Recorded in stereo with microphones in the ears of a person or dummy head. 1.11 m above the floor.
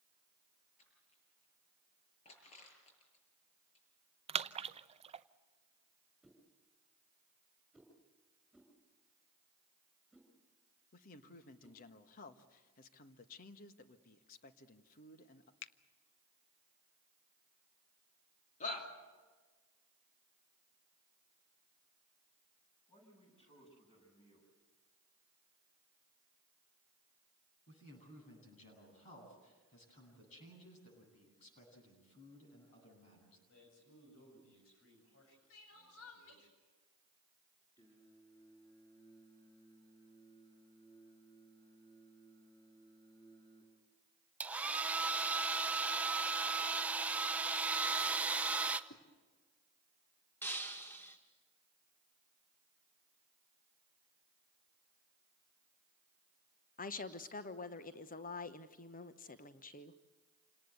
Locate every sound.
0.8 s crushing: 40° left (ahead or behind), 6 m
4.3 s a splash: 35° right (ahead or behind), 0.5 m
6.2 s a whoosh: 5° right (ahead or behind), 6.5 m
10.9 s a man speaking: 50° left (ahead or behind), 1.6 m
15.6 s a finger snap: 65° left (ahead or behind), 0.8 m
18.6 s a shout: 45° left (ahead or behind), 3 m
22.9 s a man speaking: 30° left (ahead or behind), 7.5 m
27.7 s a man speaking: 45° left (ahead or behind), 9 m
33.5 s a man speaking: 70° left (ahead or behind), 7 m
35.5 s crying: 80° left, 3.5 m
37.8 s singing: 15° left (ahead or behind), 7 m
44.4 s a hair dryer: 5° right (ahead or behind), 0.8 m
48.9 s a whoosh: 55° left (ahead or behind), 2.5 m
50.4 s breaking glass: 10° left (ahead or behind), 1.6 m
56.8 s a woman speaking: 40° left (ahead or behind), 0.9 m